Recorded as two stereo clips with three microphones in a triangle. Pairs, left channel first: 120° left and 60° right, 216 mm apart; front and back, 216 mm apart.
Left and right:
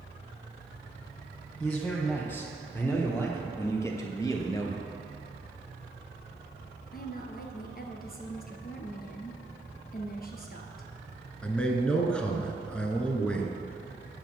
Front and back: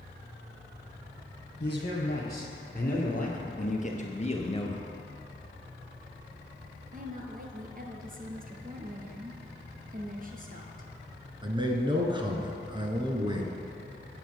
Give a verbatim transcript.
He is very nice. I know you'll like it when you get to really know him. I am not likely ever to see Mister Thornton again. And there she stopped. I made no comment. I only waited.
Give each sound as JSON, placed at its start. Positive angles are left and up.
{"t": 1.6, "sound": "a man speaking", "azimuth_deg": 40, "distance_m": 3.5}
{"t": 6.9, "sound": "a woman speaking", "azimuth_deg": 145, "distance_m": 1.8}
{"t": 11.4, "sound": "a man speaking", "azimuth_deg": -160, "distance_m": 1.5}